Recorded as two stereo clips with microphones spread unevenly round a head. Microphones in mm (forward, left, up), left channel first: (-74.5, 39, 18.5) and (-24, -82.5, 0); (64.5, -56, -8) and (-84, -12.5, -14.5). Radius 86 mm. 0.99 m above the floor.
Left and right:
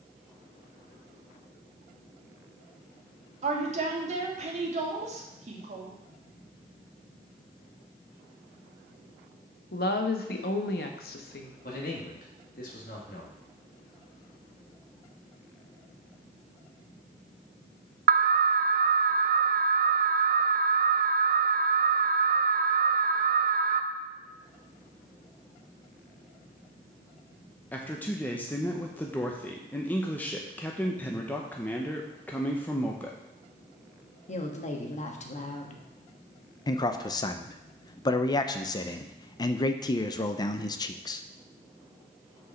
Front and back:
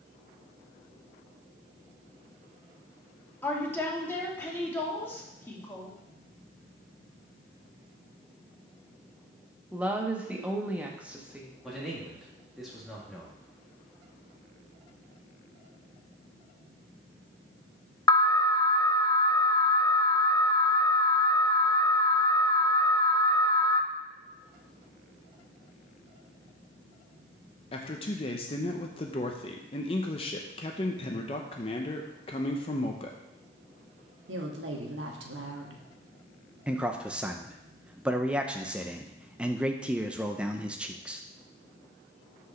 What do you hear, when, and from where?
3.4 s a woman speaking: 95° right, 2.5 m
9.7 s a woman speaking: 80° left, 0.9 m
11.6 s a man speaking: 75° left, 1.8 m
18.1 s an alarm: 85° right, 0.6 m
27.7 s a man speaking: 30° left, 0.7 m
34.3 s a woman speaking: 150° left, 1.5 m
36.7 s a man speaking: 100° left, 0.5 m